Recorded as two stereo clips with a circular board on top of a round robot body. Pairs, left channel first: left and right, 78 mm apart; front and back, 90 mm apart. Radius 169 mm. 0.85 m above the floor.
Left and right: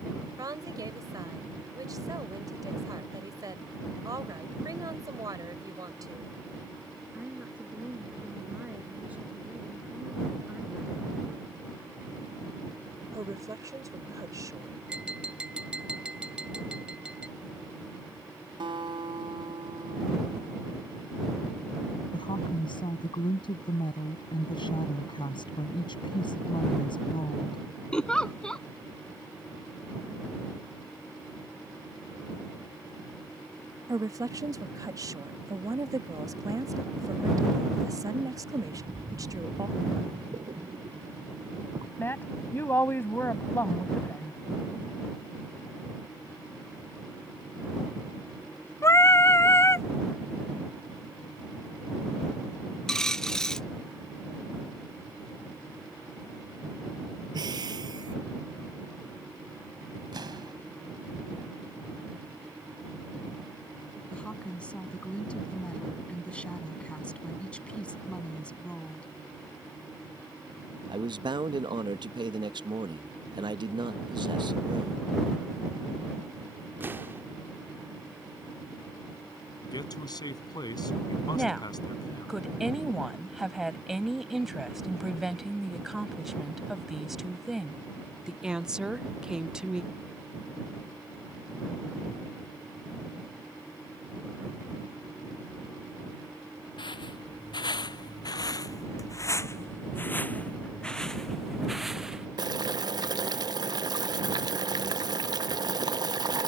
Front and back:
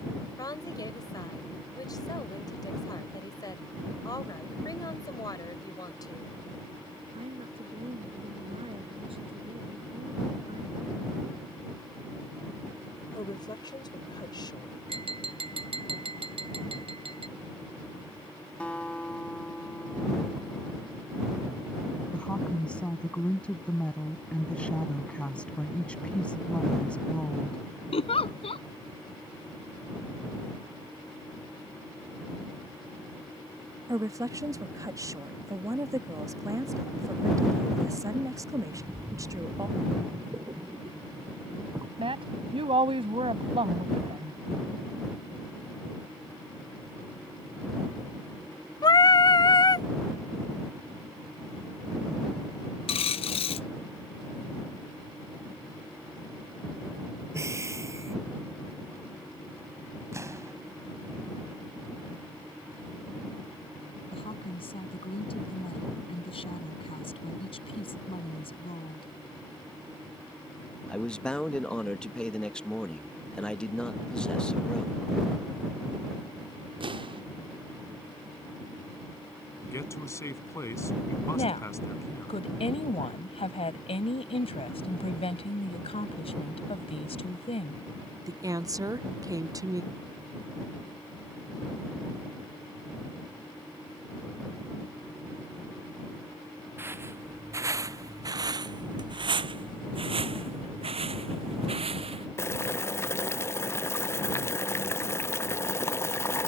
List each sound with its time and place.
0.4 s a woman speaking: 50° right
7.1 s a woman speaking: 160° right
13.1 s a woman speaking: 40° right
14.9 s tapping: 165° right
18.6 s a guitar: 80° right
22.1 s a woman speaking: 75° left
27.9 s a giggle: 10° left
33.9 s a woman speaking: 130° right
38.7 s a splash: 125° right
42.0 s a woman speaking: 155° left
48.8 s singing: 40° left
52.9 s a dropped coin: 10° left
57.3 s breathing: 125° right
60.1 s an explosion: 125° right
64.1 s a woman speaking: 15° left
70.9 s a man speaking: 80° right
76.8 s an explosion: 155° right
79.6 s a man speaking: 60° left
81.3 s a woman speaking: 5° right
88.3 s a woman speaking: 165° right
96.8 s footsteps: 115° left; by 102.3 s 170° right
102.4 s boiling: 60° right